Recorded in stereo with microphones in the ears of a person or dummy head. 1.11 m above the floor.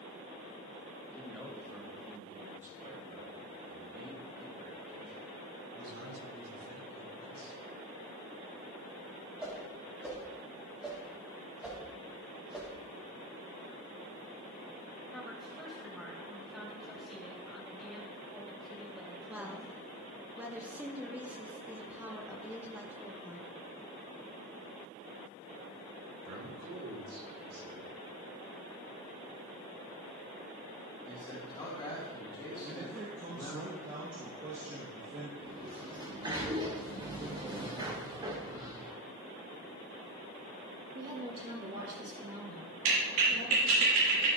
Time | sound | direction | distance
1.1 | a man speaking | 10° left (ahead or behind) | 1.2 m
5.7 | a man speaking | 45° right (ahead or behind) | 3.5 m
9.4 | a whoosh | 5° right (ahead or behind) | 1.9 m
15.1 | a woman speaking | 5° left (ahead or behind) | 1.8 m
19.3 | a woman speaking | 5° right (ahead or behind) | 0.8 m
26.2 | a man speaking | 65° right (ahead or behind) | 2 m
31.0 | a man speaking | 30° left (ahead or behind) | 2.5 m
32.6 | a man speaking | 35° right (ahead or behind) | 1.4 m
35.4 | a sliding door | 20° right (ahead or behind) | 1.2 m
40.9 | a woman speaking | 30° right (ahead or behind) | 2.5 m
42.9 | a clap | 80° right | 3.5 m